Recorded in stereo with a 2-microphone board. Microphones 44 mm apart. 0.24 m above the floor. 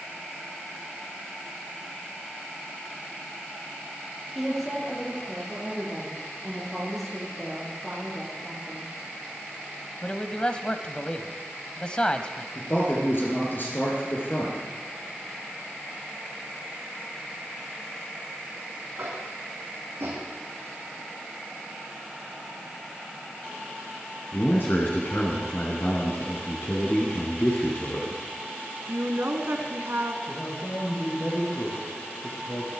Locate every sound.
4.3 s a woman speaking: centre (ahead or behind), 5.5 m
10.0 s a man speaking: 25° left (ahead or behind), 1.0 m
12.6 s a man speaking: 50° left (ahead or behind), 3.5 m
19.0 s tapping: 60° right (ahead or behind), 6 m
24.3 s a man speaking: 55° left (ahead or behind), 2.5 m
28.9 s a woman speaking: 60° right (ahead or behind), 2.5 m
30.3 s a man speaking: 70° left (ahead or behind), 5.5 m